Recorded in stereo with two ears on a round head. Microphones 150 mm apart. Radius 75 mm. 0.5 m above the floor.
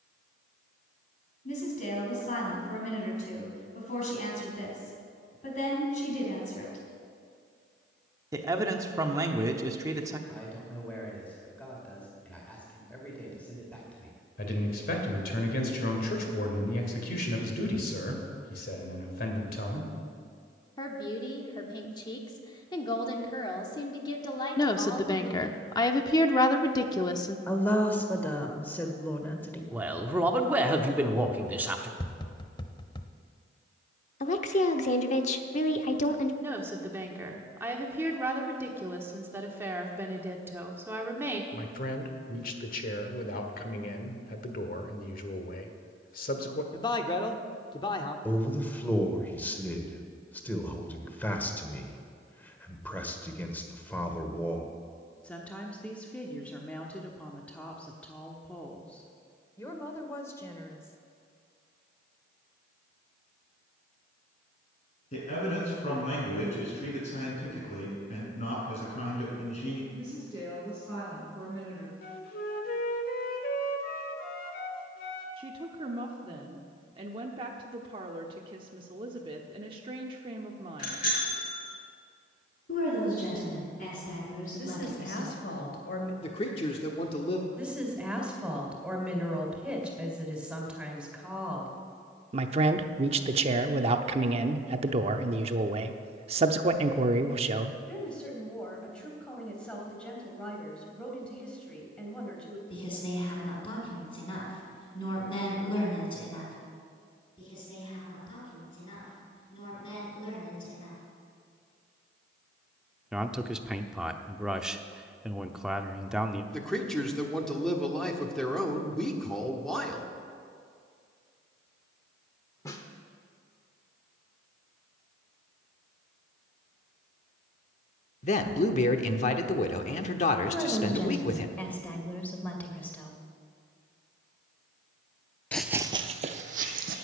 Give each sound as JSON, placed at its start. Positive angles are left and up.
{"t": 1.4, "sound": "a woman speaking", "side_deg": 50, "distance_m": 4.0}
{"t": 8.3, "sound": "a man speaking", "side_deg": -20, "distance_m": 0.9}
{"t": 10.3, "sound": "a man speaking", "side_deg": 10, "distance_m": 2.5}
{"t": 14.4, "sound": "a man speaking", "side_deg": 60, "distance_m": 2.5}
{"t": 20.8, "sound": "a woman speaking", "side_deg": 25, "distance_m": 1.4}
{"t": 24.6, "sound": "a woman speaking", "side_deg": 25, "distance_m": 0.7}
{"t": 27.5, "sound": "a woman speaking", "side_deg": 10, "distance_m": 1.5}
{"t": 29.7, "sound": "a man speaking", "side_deg": -10, "distance_m": 1.0}
{"t": 32.0, "sound": "tapping", "side_deg": 30, "distance_m": 0.8}
{"t": 34.2, "sound": "a woman speaking", "side_deg": 45, "distance_m": 0.9}
{"t": 36.4, "sound": "a woman speaking", "side_deg": -15, "distance_m": 1.4}
{"t": 41.5, "sound": "a man speaking", "side_deg": 55, "distance_m": 1.5}
{"t": 46.7, "sound": "a man speaking", "side_deg": 25, "distance_m": 1.0}
{"t": 48.2, "sound": "a man speaking", "side_deg": 10, "distance_m": 1.4}
{"t": 55.2, "sound": "a woman speaking", "side_deg": 10, "distance_m": 1.1}
{"t": 59.6, "sound": "a woman speaking", "side_deg": 15, "distance_m": 1.5}
{"t": 65.1, "sound": "a man speaking", "side_deg": 45, "distance_m": 5.5}
{"t": 69.9, "sound": "a woman speaking", "side_deg": 15, "distance_m": 6.0}
{"t": 72.0, "sound": "a flute", "side_deg": 55, "distance_m": 1.5}
{"t": 75.4, "sound": "a woman speaking", "side_deg": -30, "distance_m": 0.9}
{"t": 80.8, "sound": "a bicycle bell", "side_deg": 50, "distance_m": 4.5}
{"t": 82.7, "sound": "a woman speaking", "side_deg": 55, "distance_m": 6.5}
{"t": 84.6, "sound": "a woman speaking", "side_deg": 65, "distance_m": 2.5}
{"t": 86.2, "sound": "a man speaking", "side_deg": 35, "distance_m": 1.1}
{"t": 87.6, "sound": "a woman speaking", "side_deg": -5, "distance_m": 2.5}
{"t": 92.3, "sound": "a man speaking", "side_deg": -35, "distance_m": 0.8}
{"t": 97.9, "sound": "a woman speaking", "side_deg": 5, "distance_m": 3.0}
{"t": 102.7, "sound": "a woman speaking", "side_deg": 30, "distance_m": 4.5}
{"t": 107.4, "sound": "a woman speaking", "side_deg": 30, "distance_m": 6.0}
{"t": 113.1, "sound": "a man speaking", "side_deg": -5, "distance_m": 0.7}
{"t": 116.5, "sound": "a man speaking", "side_deg": 5, "distance_m": 1.4}
{"t": 122.7, "sound": "a snare drum", "side_deg": 20, "distance_m": 1.0}
{"t": 128.2, "sound": "a man speaking", "side_deg": 45, "distance_m": 0.9}
{"t": 130.5, "sound": "a woman speaking", "side_deg": 10, "distance_m": 1.9}
{"t": 135.5, "sound": "running footsteps", "side_deg": 10, "distance_m": 0.6}